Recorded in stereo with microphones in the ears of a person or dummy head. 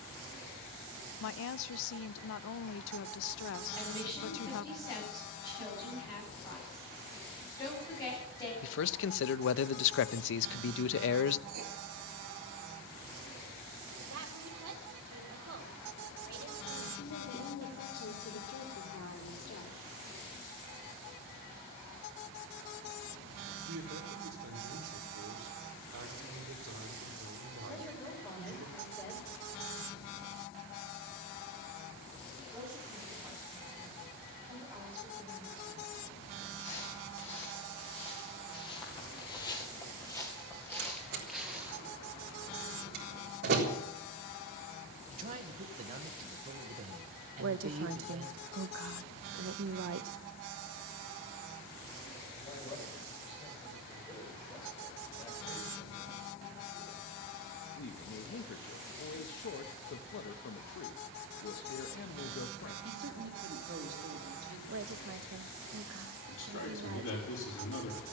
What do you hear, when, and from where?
1.2 s a woman speaking: 70° left (ahead or behind), 0.5 m
3.8 s a woman speaking: 20° left (ahead or behind), 9.5 m
8.6 s a man speaking: 70° left (ahead or behind), 0.6 m
11.5 s writing: 60° right (ahead or behind), 3 m
14.0 s a woman speaking: 80° right, 3 m
17.0 s a woman speaking: 80° left, 4 m
23.6 s a man speaking: 85° right, 2.5 m
27.7 s a woman speaking: 20° left (ahead or behind), 6 m
32.5 s a woman speaking: 10° right (ahead or behind), 10 m
36.6 s footsteps: 35° left (ahead or behind), 5 m; by 41.8 s 5° right (ahead or behind), 2 m
40.8 s a door slam: 50° right (ahead or behind), 3.5 m
45.1 s a man speaking: 40° right (ahead or behind), 1.5 m
47.4 s a woman speaking: 70° right (ahead or behind), 0.9 m
52.3 s a man speaking: 15° left (ahead or behind), 9.5 m
57.8 s a man speaking: 55° left (ahead or behind), 0.9 m
62.8 s a woman speaking: 60° right (ahead or behind), 3.5 m
64.7 s a woman speaking: 65° right (ahead or behind), 1.1 m
66.3 s a man speaking: 70° left (ahead or behind), 5 m